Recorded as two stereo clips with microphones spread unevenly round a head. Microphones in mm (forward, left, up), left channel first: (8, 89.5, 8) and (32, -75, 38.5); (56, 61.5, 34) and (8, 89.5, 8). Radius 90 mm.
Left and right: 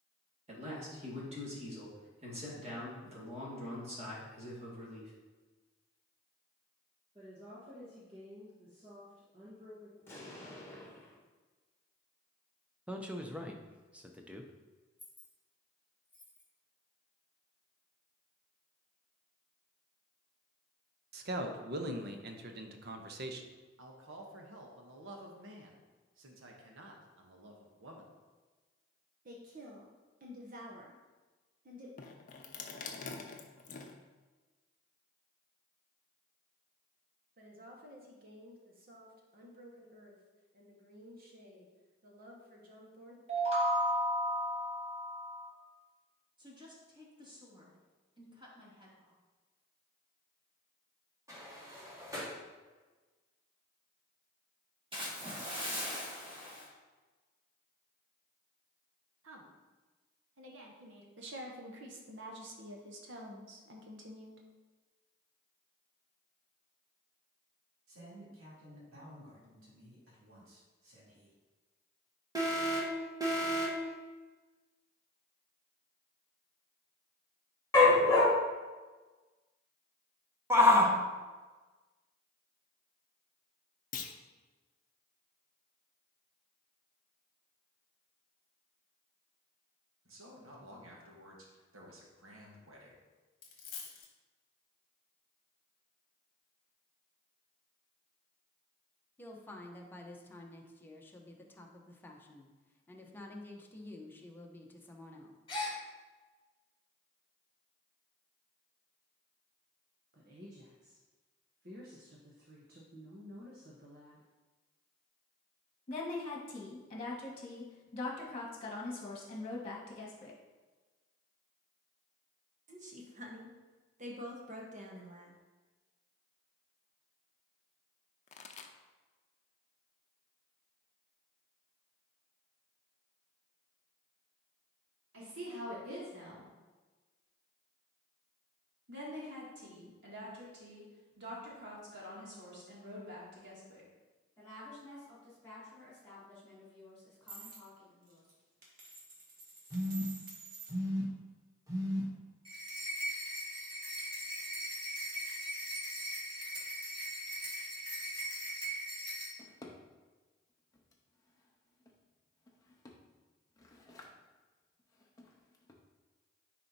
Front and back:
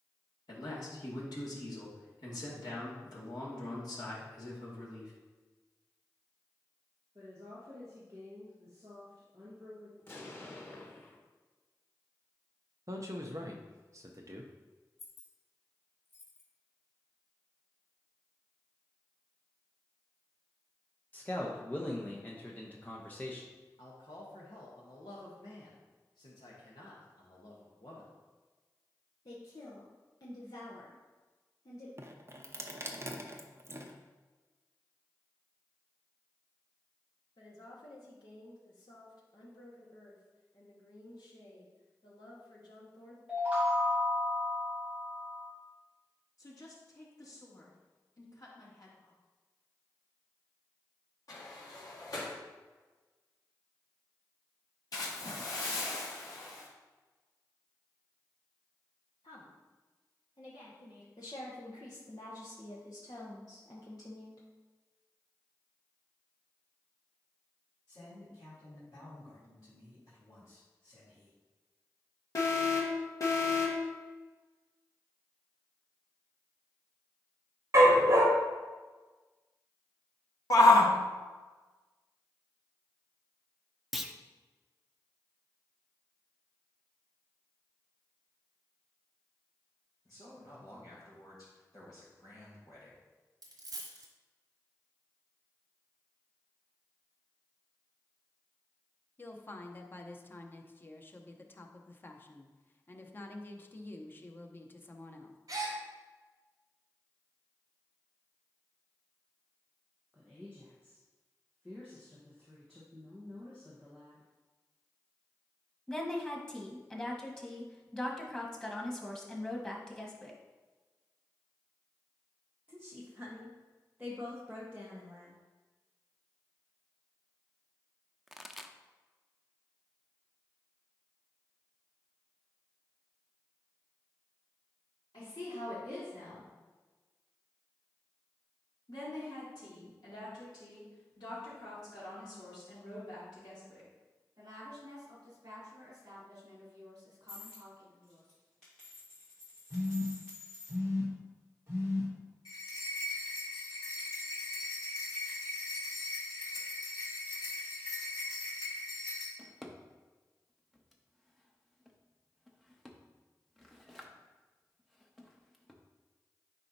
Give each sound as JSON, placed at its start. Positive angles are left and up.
{"t": 0.5, "sound": "a man speaking", "azimuth_deg": -30, "distance_m": 2.0}
{"t": 7.2, "sound": "a woman speaking", "azimuth_deg": -140, "distance_m": 1.3}
{"t": 10.0, "sound": "an explosion", "azimuth_deg": 20, "distance_m": 1.5}
{"t": 12.9, "sound": "a man speaking", "azimuth_deg": -165, "distance_m": 0.5}
{"t": 15.0, "sound": "keys jangling", "azimuth_deg": 15, "distance_m": 1.6}
{"t": 21.1, "sound": "a man speaking", "azimuth_deg": -115, "distance_m": 0.7}
{"t": 23.8, "sound": "a man speaking", "azimuth_deg": -70, "distance_m": 1.0}
{"t": 29.2, "sound": "a woman speaking", "azimuth_deg": -45, "distance_m": 0.8}
{"t": 32.0, "sound": "dripping", "azimuth_deg": 100, "distance_m": 0.6}
{"t": 37.4, "sound": "a woman speaking", "azimuth_deg": -45, "distance_m": 1.4}
{"t": 43.3, "sound": "a chime", "azimuth_deg": -110, "distance_m": 0.6}
{"t": 46.4, "sound": "a woman speaking", "azimuth_deg": -20, "distance_m": 2.5}
{"t": 51.3, "sound": "a sliding door", "azimuth_deg": -5, "distance_m": 2.0}
{"t": 54.9, "sound": "a splash", "azimuth_deg": -20, "distance_m": 2.0}
{"t": 59.2, "sound": "a woman speaking", "azimuth_deg": -80, "distance_m": 1.3}
{"t": 61.2, "sound": "a woman speaking", "azimuth_deg": -70, "distance_m": 0.9}
{"t": 67.9, "sound": "a man speaking", "azimuth_deg": -90, "distance_m": 3.0}
{"t": 72.3, "sound": "an alarm", "azimuth_deg": -15, "distance_m": 1.3}
{"t": 77.7, "sound": "a dog barking", "azimuth_deg": 160, "distance_m": 1.2}
{"t": 80.5, "sound": "a shout", "azimuth_deg": -5, "distance_m": 0.9}
{"t": 83.9, "sound": "a clunk", "azimuth_deg": 55, "distance_m": 0.6}
{"t": 90.0, "sound": "a man speaking", "azimuth_deg": -90, "distance_m": 1.5}
{"t": 93.4, "sound": "a dropped coin", "azimuth_deg": 145, "distance_m": 1.2}
{"t": 99.2, "sound": "a woman speaking", "azimuth_deg": 20, "distance_m": 0.9}
{"t": 105.5, "sound": "a gasp", "azimuth_deg": 165, "distance_m": 1.5}
{"t": 110.1, "sound": "a woman speaking", "azimuth_deg": -120, "distance_m": 0.9}
{"t": 115.9, "sound": "a woman speaking", "azimuth_deg": 40, "distance_m": 1.4}
{"t": 122.7, "sound": "a woman speaking", "azimuth_deg": -135, "distance_m": 1.2}
{"t": 128.3, "sound": "a pop", "azimuth_deg": 85, "distance_m": 0.6}
{"t": 135.1, "sound": "a woman speaking", "azimuth_deg": -80, "distance_m": 2.5}
{"t": 138.9, "sound": "a woman speaking", "azimuth_deg": -60, "distance_m": 2.5}
{"t": 144.4, "sound": "a woman speaking", "azimuth_deg": 180, "distance_m": 3.0}
{"t": 147.3, "sound": "a dropped coin", "azimuth_deg": -95, "distance_m": 1.4}
{"t": 149.7, "sound": "a phone buzzing", "azimuth_deg": -155, "distance_m": 0.9}
{"t": 152.4, "sound": "a bell", "azimuth_deg": -20, "distance_m": 1.8}
{"t": 159.4, "sound": "a drawer", "azimuth_deg": 25, "distance_m": 0.8}